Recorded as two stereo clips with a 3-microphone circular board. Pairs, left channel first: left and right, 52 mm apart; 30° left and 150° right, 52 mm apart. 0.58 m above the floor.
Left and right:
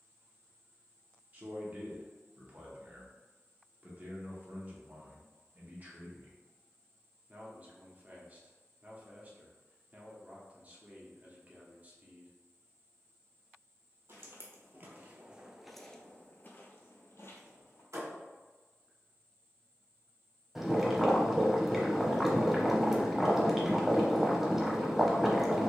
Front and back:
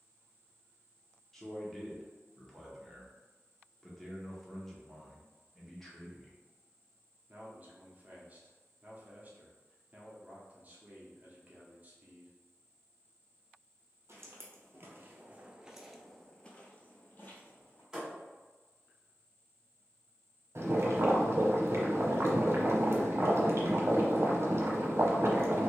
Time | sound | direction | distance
1.3 | a man speaking | 50° right | 1.0 m
7.3 | a man speaking | 120° right | 0.9 m
14.1 | footsteps | 120° right | 1.1 m
17.9 | a thud | 70° right | 1.4 m
20.6 | boiling | 175° right | 0.8 m